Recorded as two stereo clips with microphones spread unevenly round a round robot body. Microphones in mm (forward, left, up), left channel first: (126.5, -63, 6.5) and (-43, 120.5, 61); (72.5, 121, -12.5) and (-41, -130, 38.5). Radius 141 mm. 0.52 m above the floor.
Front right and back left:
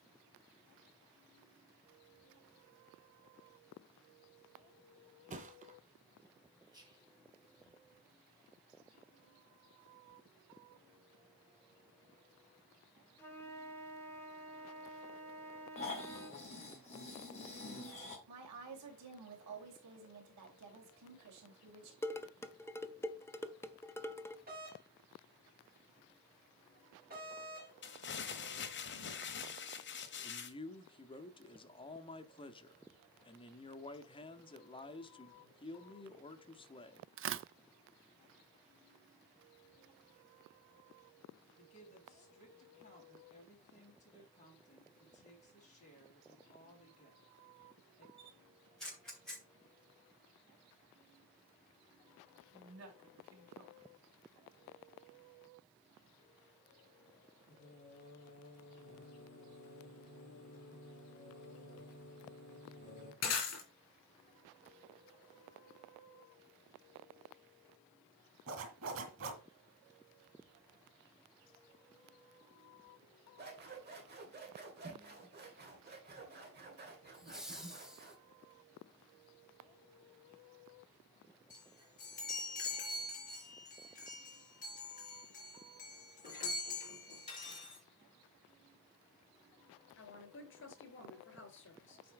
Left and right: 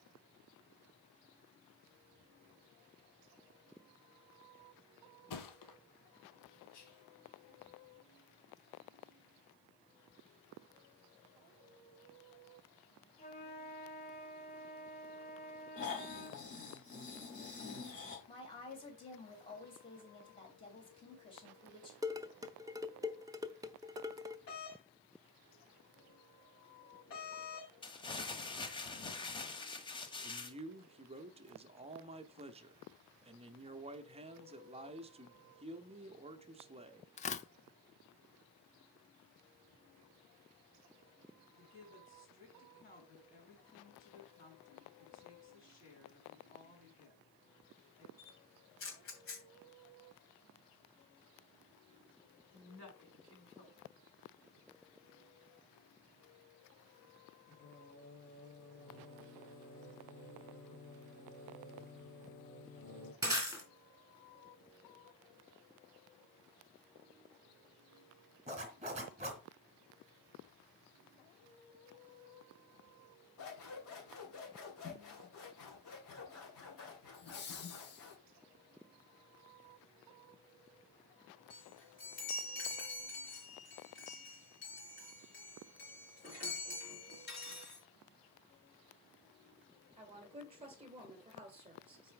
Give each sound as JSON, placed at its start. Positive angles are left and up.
{"t": 5.3, "sound": "a thud", "azimuth_deg": 80, "distance_m": 1.3}
{"t": 6.7, "sound": "whispering", "azimuth_deg": 55, "distance_m": 3.5}
{"t": 13.2, "sound": "a flute", "azimuth_deg": 20, "distance_m": 1.6}
{"t": 15.8, "sound": "snoring", "azimuth_deg": 10, "distance_m": 4.0}
{"t": 18.3, "sound": "a woman speaking", "azimuth_deg": 130, "distance_m": 3.0}
{"t": 22.0, "sound": "dishes clattering", "azimuth_deg": -30, "distance_m": 0.6}
{"t": 24.5, "sound": "a doorbell", "azimuth_deg": 80, "distance_m": 3.5}
{"t": 27.8, "sound": "crumpling", "azimuth_deg": -5, "distance_m": 1.2}
{"t": 30.2, "sound": "a man speaking", "azimuth_deg": -50, "distance_m": 0.8}
{"t": 37.2, "sound": "tearing paper", "azimuth_deg": 105, "distance_m": 0.6}
{"t": 41.6, "sound": "a woman speaking", "azimuth_deg": 10, "distance_m": 5.0}
{"t": 48.2, "sound": "a camera shutter", "azimuth_deg": 35, "distance_m": 3.5}
{"t": 52.5, "sound": "a woman speaking", "azimuth_deg": 105, "distance_m": 4.0}
{"t": 57.5, "sound": "singing", "azimuth_deg": 5, "distance_m": 3.0}
{"t": 63.2, "sound": "breaking glass", "azimuth_deg": -35, "distance_m": 3.5}
{"t": 68.5, "sound": "a zipper", "azimuth_deg": 180, "distance_m": 1.6}
{"t": 73.4, "sound": "scissors", "azimuth_deg": 85, "distance_m": 3.0}
{"t": 77.1, "sound": "laughter", "azimuth_deg": 35, "distance_m": 1.7}
{"t": 81.5, "sound": "a chime", "azimuth_deg": 5, "distance_m": 5.0}
{"t": 87.3, "sound": "cutlery clinking", "azimuth_deg": 15, "distance_m": 5.5}
{"t": 90.0, "sound": "a woman speaking", "azimuth_deg": -40, "distance_m": 2.5}